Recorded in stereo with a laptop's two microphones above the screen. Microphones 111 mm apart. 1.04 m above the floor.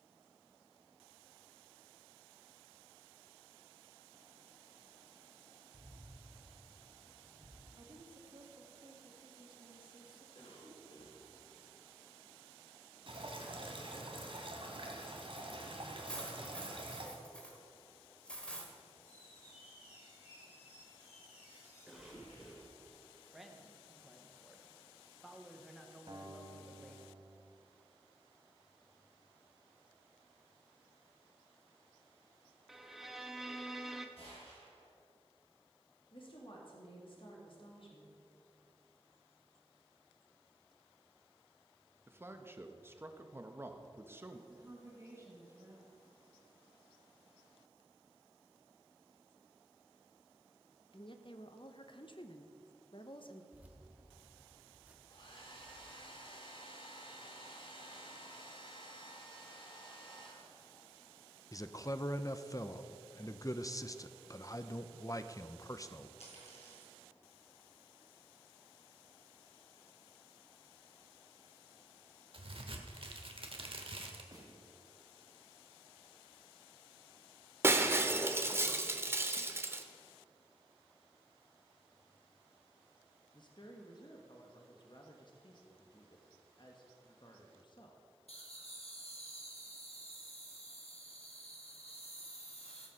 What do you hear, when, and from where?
5.7 s an explosion: 25° right (ahead or behind), 5 m
7.8 s a woman speaking: 45° right (ahead or behind), 1.5 m
10.3 s a cough: 65° left (ahead or behind), 3.5 m
13.1 s dripping: 55° right (ahead or behind), 1.7 m
16.1 s cutlery clinking: 10° left (ahead or behind), 2 m
19.1 s a squeak: 80° left, 4.5 m
21.9 s a cough: centre (ahead or behind), 3.5 m
23.3 s a man speaking: centre (ahead or behind), 0.9 m
26.1 s a guitar: 40° right (ahead or behind), 1.2 m
32.7 s a violin: centre (ahead or behind), 0.6 m
34.2 s a gunshot: 65° left (ahead or behind), 5 m
36.1 s a woman speaking: 55° left (ahead or behind), 2 m
42.1 s a man speaking: 20° right (ahead or behind), 1.1 m
44.5 s a woman speaking: 25° right (ahead or behind), 5 m
50.9 s a woman speaking: 55° left (ahead or behind), 0.8 m
53.5 s keys jangling: 15° right (ahead or behind), 1.5 m
55.1 s a hair dryer: 50° left (ahead or behind), 2 m
61.5 s a man speaking: 30° left (ahead or behind), 0.6 m
66.2 s a dropped coin: 80° left, 4 m
72.3 s a crack: 60° right (ahead or behind), 1.2 m
74.3 s a snare drum: 35° right (ahead or behind), 2.5 m
77.6 s breaking glass: 25° right (ahead or behind), 0.9 m
83.3 s a woman speaking: 45° left (ahead or behind), 1.3 m
88.3 s laughter: 70° left (ahead or behind), 2.5 m